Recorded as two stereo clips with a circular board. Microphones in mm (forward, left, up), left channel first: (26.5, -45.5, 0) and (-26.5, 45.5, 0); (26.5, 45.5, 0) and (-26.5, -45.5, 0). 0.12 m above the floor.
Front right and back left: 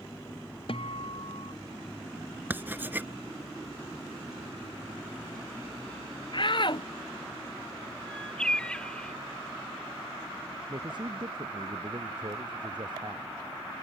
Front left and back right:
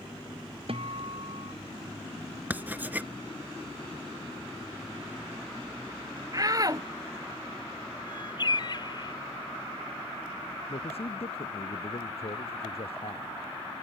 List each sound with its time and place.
0.7 s a guitar: 90° right
2.5 s writing: straight behind
6.3 s a shout: 75° right
8.1 s a bird: 20° left
10.7 s a man speaking: 75° left